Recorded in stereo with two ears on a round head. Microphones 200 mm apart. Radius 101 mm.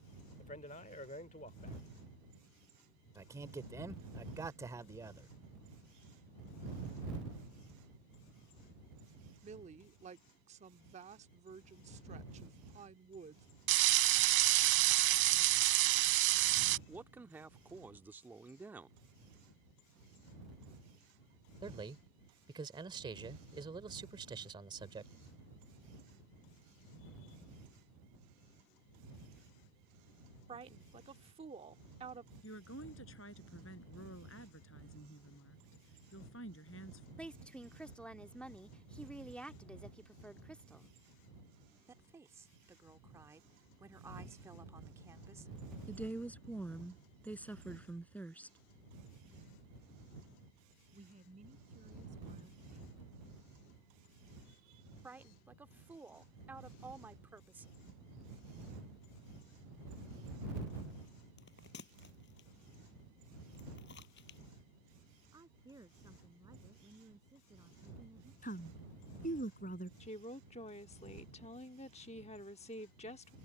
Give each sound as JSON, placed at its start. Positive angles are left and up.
{"t": 0.4, "sound": "a man speaking", "side_deg": 35}
{"t": 3.1, "sound": "a man speaking", "side_deg": -15}
{"t": 9.4, "sound": "a woman speaking", "side_deg": -35}
{"t": 13.7, "sound": "frying", "side_deg": -55}
{"t": 16.9, "sound": "a man speaking", "side_deg": -10}
{"t": 21.6, "sound": "a man speaking", "side_deg": -25}
{"t": 30.5, "sound": "a woman speaking", "side_deg": -30}
{"t": 32.4, "sound": "a woman speaking", "side_deg": 65}
{"t": 37.2, "sound": "a woman speaking", "side_deg": 5}
{"t": 41.9, "sound": "a woman speaking", "side_deg": -15}
{"t": 45.9, "sound": "a woman speaking", "side_deg": 5}
{"t": 50.9, "sound": "a woman speaking", "side_deg": -35}
{"t": 55.0, "sound": "a woman speaking", "side_deg": -10}
{"t": 61.4, "sound": "a bell", "side_deg": 55}
{"t": 65.3, "sound": "a woman speaking", "side_deg": -15}
{"t": 68.4, "sound": "a woman speaking", "side_deg": 40}
{"t": 70.0, "sound": "a woman speaking", "side_deg": 30}